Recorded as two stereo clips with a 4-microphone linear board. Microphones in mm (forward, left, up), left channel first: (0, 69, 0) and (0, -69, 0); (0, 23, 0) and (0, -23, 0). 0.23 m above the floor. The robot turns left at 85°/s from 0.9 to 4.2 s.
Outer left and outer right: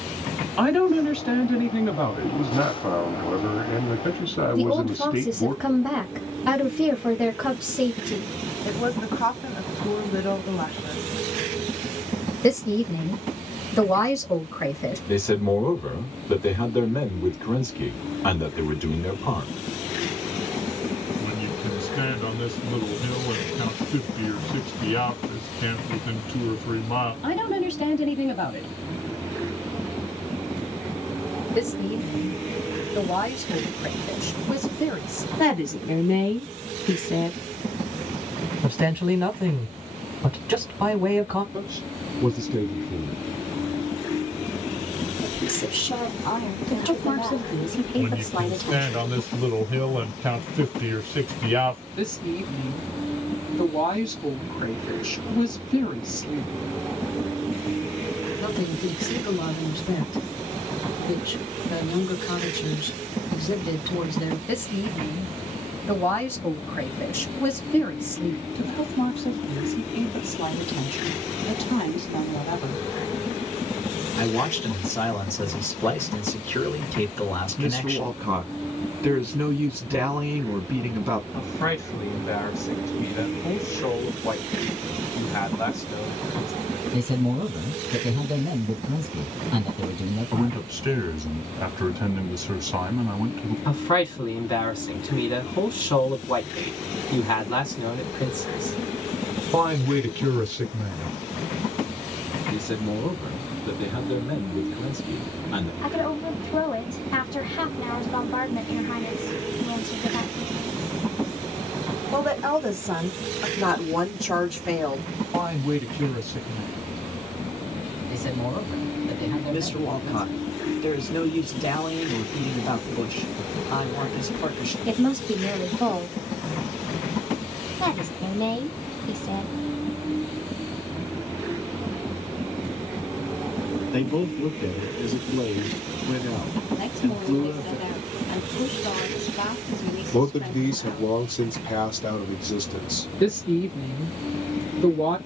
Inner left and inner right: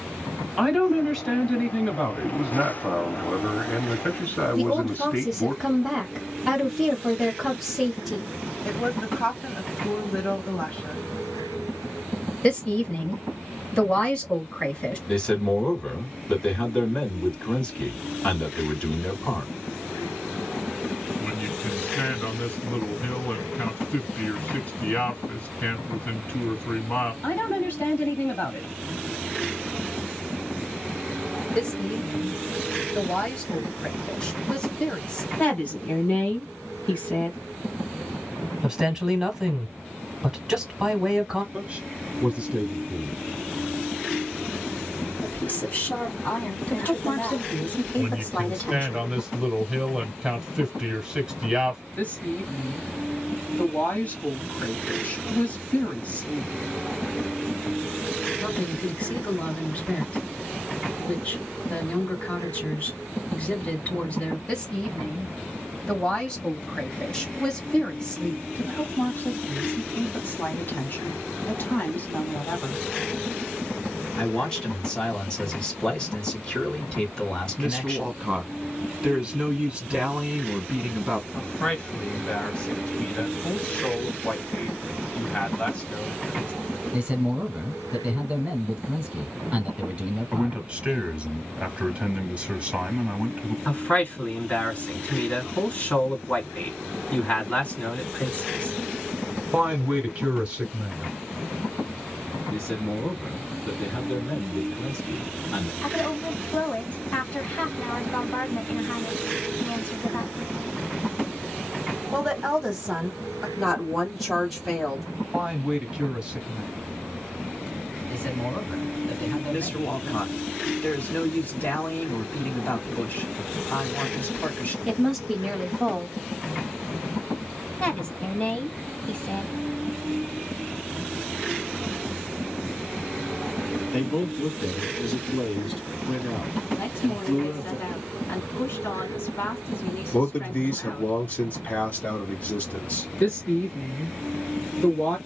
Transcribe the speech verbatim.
I don't understand anything about it. It was not found, however, and the countryside The was in old a foxes state have come back, out of fear for their cubs' safety. It was the coffin of poor little Elisha. This evening, the wise old crayfish... They said, moreover, that they had their men with Kerensky, and that they were doing their part. When you can stand on this little hill and count fifty or sixty outfits camped within two or three miles... I don't understand anything about it. This evening, the wise old crayfish was very sad. That isn't your name, he said. Substantially nothing, but just by way of confidence was the statement forward. A piece of sharp iron took two marks of his and paid them slight attention. When you can stand on this little hill and count fifty or sixty out. This evening, the wise old crayfish was very sleepy. Nothing to exceed the love and respect which the younger cottagers exhibited towards their... This evening, the wise old crayfish was very sleepy. To the hoof marks of his he paid but slight attention, at times none whatever. I watched him in silence as he spliced and securely taped the last connection. Mister Walcott, there is no use dallying or beating about. How frightfully embarrassing to be that whole shoal of whitebait you had last known at Kerensky. They said, moreover, that they had their men with Kerensky, and that they were doing their part. I went upstairs, and after attending to Sir Simon, I went to the... How frightfully embarrassing to me that whole shoal of whitebait you had last known at Prince's. Fine way to cure a sick man. They said, moreover, that they had their men with Kerensky, and that... I could overthrow it after half an hour's bombardment, Your Highness, he answered without thinking. Well, that eldest son, not one charge failed. Fine way to cure a sick man. They said, moreover, that they had their Mister Walcott, there is no use dallying or beating about the bush. I want this partnership. It must be nearly full. That isn't your name, he said. They both looked at it as it blazed, went out, Next and morning flew they set out and pushed on as fast as Ulysses. Both of these have long since passed out of existence. This evening, the what?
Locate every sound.
0.6 s a woman speaking: 5° right (ahead or behind), 1.3 m; by 2.4 s 25° left (ahead or behind), 1.3 m
2.2 s a man speaking: 115° right, 1.9 m; by 5.5 s 80° left, 1.9 m
4.5 s a woman speaking: 5° right (ahead or behind), 1.0 m
8.7 s a woman speaking: 20° left (ahead or behind), 1.2 m
12.4 s a woman speaking: 20° left (ahead or behind), 1.5 m
15.1 s a man speaking: 20° left (ahead or behind), 1.7 m
21.2 s a man speaking: 45° left (ahead or behind), 1.9 m
27.2 s a woman speaking: 50° left (ahead or behind), 1.7 m
31.6 s a woman speaking: 20° left (ahead or behind), 1.0 m
35.4 s a woman speaking: 30° left (ahead or behind), 1.2 m
38.6 s a man speaking: 15° right (ahead or behind), 1.2 m
41.5 s a man speaking: 30° right (ahead or behind), 1.3 m
45.2 s a woman speaking: 40° left (ahead or behind), 1.9 m
46.7 s a woman speaking: 35° left (ahead or behind), 1.7 m
48.0 s a man speaking: 20° right (ahead or behind), 1.1 m
52.0 s a woman speaking: 35° left (ahead or behind), 1.5 m
58.4 s a woman speaking: 30° left (ahead or behind), 1.9 m
64.5 s a woman speaking: 15° left (ahead or behind), 1.4 m
68.5 s a woman speaking: 45° left (ahead or behind), 1.4 m
74.2 s a man speaking: 15° left (ahead or behind), 1.7 m
77.6 s a woman speaking: 20° right (ahead or behind), 1.9 m
81.3 s a man speaking: 20° left (ahead or behind), 1.1 m
86.9 s a man speaking: 30° right (ahead or behind), 1.1 m
90.3 s a man speaking: 30° right (ahead or behind), 1.2 m
93.7 s a man speaking: 35° left (ahead or behind), 2 m
99.5 s a woman speaking: 20° right (ahead or behind), 0.9 m
102.5 s a man speaking: 15° left (ahead or behind), 1.4 m
105.8 s a woman speaking: 30° left (ahead or behind), 1.2 m
112.1 s a woman speaking: 20° right (ahead or behind), 1.0 m
113.6 s a woman speaking: centre (ahead or behind), 1.1 m
115.3 s a woman speaking: 20° right (ahead or behind), 1.4 m
118.1 s a man speaking: 25° left (ahead or behind), 2 m
119.5 s a woman speaking: 35° left (ahead or behind), 1.6 m
124.8 s a woman speaking: 10° right (ahead or behind), 1.2 m
127.8 s a woman speaking: 25° left (ahead or behind), 1.2 m
133.9 s a man speaking: 10° left (ahead or behind), 2.0 m
136.8 s a woman speaking: 50° left (ahead or behind), 1.5 m
140.1 s a man speaking: 35° left (ahead or behind), 1.5 m
143.2 s a woman speaking: 30° left (ahead or behind), 1.4 m